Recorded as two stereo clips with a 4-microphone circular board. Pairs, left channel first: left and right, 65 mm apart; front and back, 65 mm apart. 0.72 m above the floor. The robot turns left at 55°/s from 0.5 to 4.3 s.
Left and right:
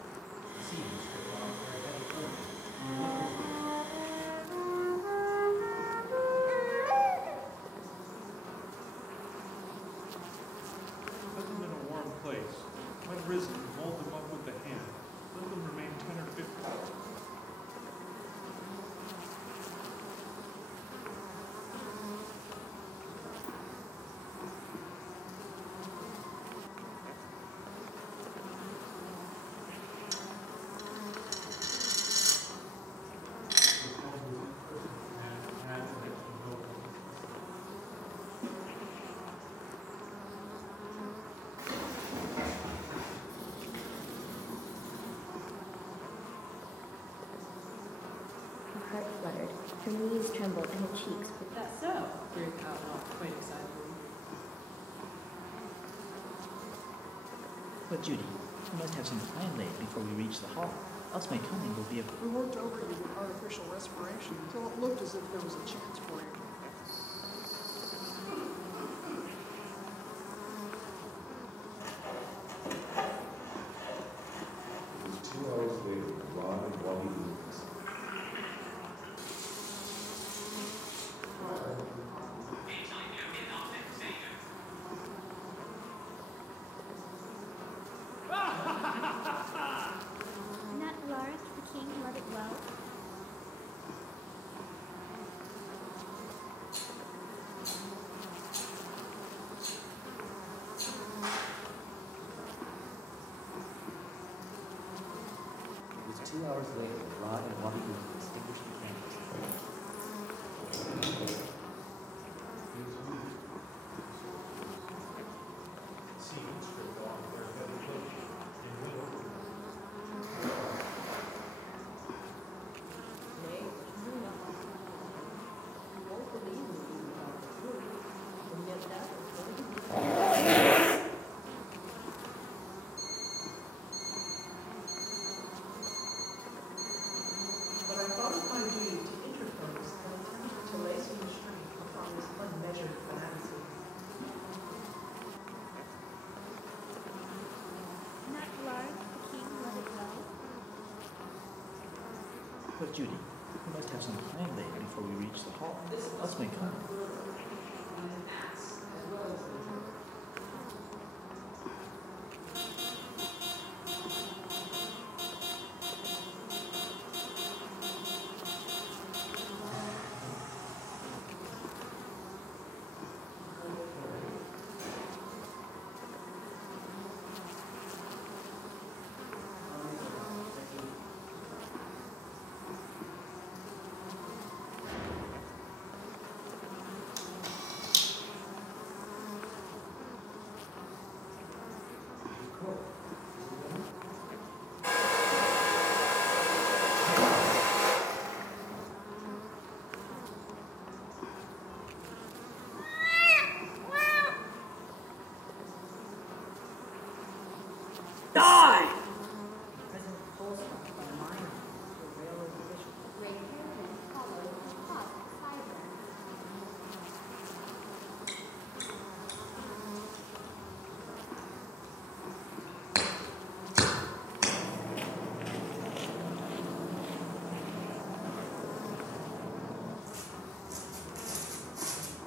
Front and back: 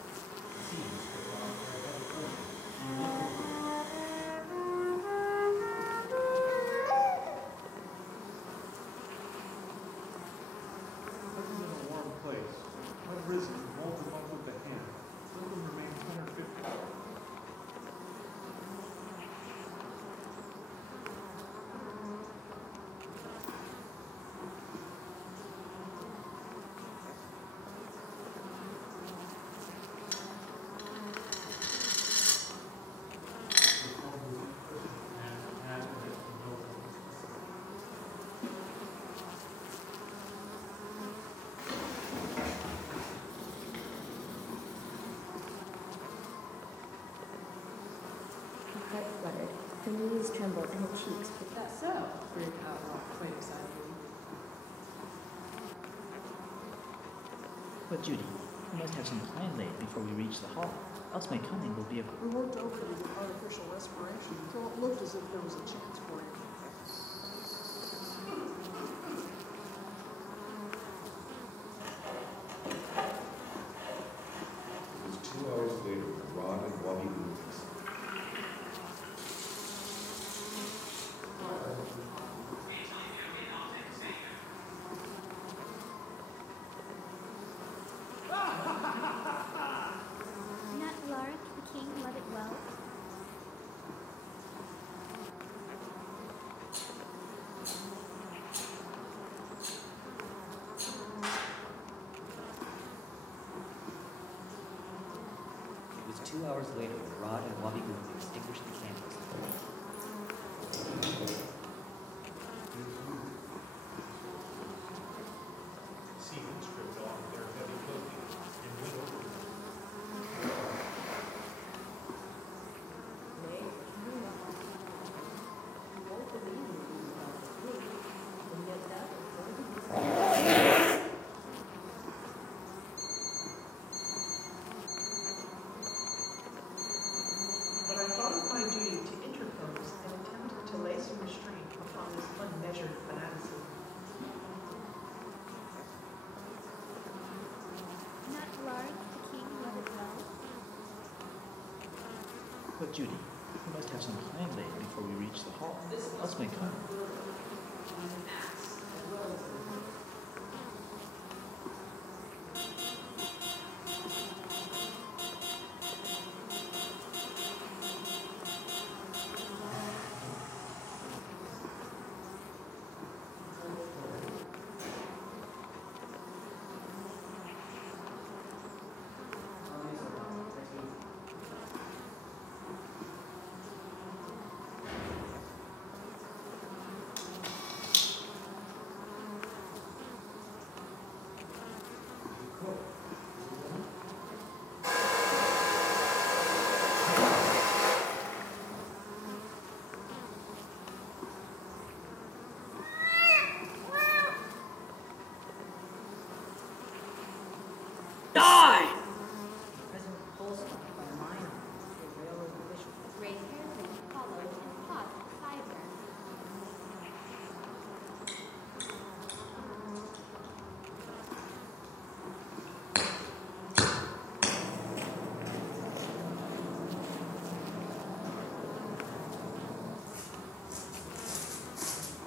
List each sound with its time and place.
0.6 s a man speaking: 55° left, 3.5 m; by 3.7 s 115° right, 3.5 m
2.8 s a flute: 25° right, 0.8 m; by 7.5 s 110° right, 0.8 m
6.5 s a baby crying: 20° right, 0.6 m
11.4 s a man speaking: straight behind, 1.3 m
16.6 s a pop: 65° right, 1.1 m
23.4 s a ringtone: 155° left, 2 m
30.1 s a dropped coin: 65° right, 0.8 m
33.8 s a man speaking: 85° right, 5 m
38.4 s a snare drum: 55° right, 1.0 m
41.6 s running footsteps: 105° right, 5.5 m; by 43.2 s 85° right, 4 m
43.3 s writing: 75° left, 2.5 m
48.7 s a woman speaking: 145° left, 0.8 m
51.5 s a woman speaking: 150° right, 1.4 m
57.9 s a man speaking: 35° right, 0.7 m
62.2 s a woman speaking: 5° left, 0.9 m
66.8 s a bell: 95° right, 5 m
68.3 s laughter: 85° right, 5 m
71.8 s sawing: 130° left, 1.1 m
74.9 s a man speaking: 85° right, 2.5 m
77.8 s keys jangling: 70° left, 2.5 m
79.2 s a running tap: 80° left, 3.5 m
81.2 s a man speaking: 115° right, 5.5 m
82.7 s whispering: 165° right, 2.5 m
88.3 s laughter: 15° left, 0.8 m
90.7 s a woman speaking: 45° right, 0.5 m
96.7 s a rattle: 120° left, 2.5 m
101.2 s a clap: 95° right, 1.9 m
106.0 s a man speaking: 100° right, 1.2 m
109.3 s dripping: 150° left, 2.5 m
112.7 s a man speaking: 120° left, 3 m
116.1 s a man speaking: 100° left, 2 m
120.2 s a splash: 110° right, 2.5 m
123.3 s a woman speaking: 35° left, 1.3 m
129.9 s a zipper: 50° left, 0.7 m
133.0 s an alarm clock: 60° right, 3 m
137.9 s a woman speaking: 80° right, 2.5 m
144.2 s a snare drum: 115° left, 4.5 m
148.2 s a woman speaking: 40° left, 0.6 m
152.8 s a man speaking: 125° right, 0.8 m
155.8 s a man speaking: 105° right, 5 m
162.6 s an alarm: 50° right, 1.8 m
169.5 s a toilet flushing: 55° right, 3 m
173.4 s a woman speaking: 115° left, 4.5 m
174.8 s a gunshot: 130° right, 3.5 m
179.7 s a man speaking: 60° right, 1.5 m
184.8 s an explosion: 75° right, 5 m
187.2 s a camera shutter: 65° right, 1.4 m
192.2 s a man speaking: 150° left, 3 m
194.8 s a hair dryer: 140° left, 3 m
197.0 s a splash: 60° right, 1.4 m
201.7 s a cat meowing: straight behind, 0.7 m
208.3 s a shout: 85° right, 0.6 m
209.7 s a man speaking: 60° right, 1.2 m
213.0 s a woman speaking: 105° left, 1.5 m
218.3 s chewing: 125° right, 2 m
224.5 s footsteps: 130° left, 1.0 m; by 229.9 s 135° right, 3 m
230.0 s footsteps: 115° right, 2.5 m; by 232.2 s 90° right, 2 m